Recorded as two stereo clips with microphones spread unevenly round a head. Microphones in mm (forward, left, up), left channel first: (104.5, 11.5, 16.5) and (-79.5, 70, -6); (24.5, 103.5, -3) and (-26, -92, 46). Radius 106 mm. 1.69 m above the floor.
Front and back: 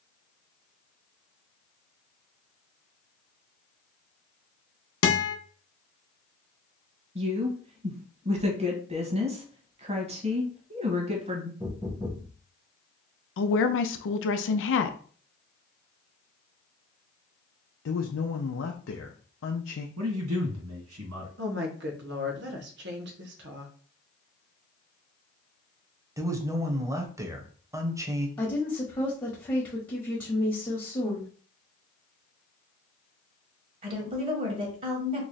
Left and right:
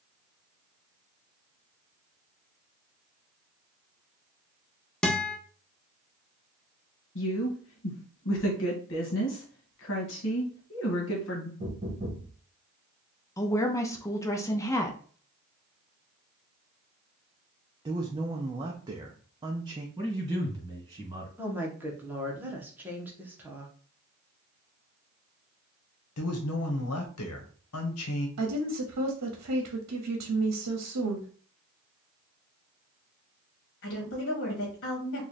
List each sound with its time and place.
5.0 s a guitar: 10° right, 0.6 m
7.2 s a woman speaking: 105° left, 1.4 m
11.6 s knocking: 120° right, 1.0 m
13.4 s a woman speaking: 5° right, 0.5 m
17.9 s a man speaking: 40° right, 0.5 m
20.0 s a man speaking: 175° right, 1.9 m
21.4 s a woman speaking: 175° right, 0.9 m
26.2 s a man speaking: 85° left, 1.1 m
28.4 s a woman speaking: 95° right, 0.9 m
33.8 s a woman speaking: 115° left, 1.4 m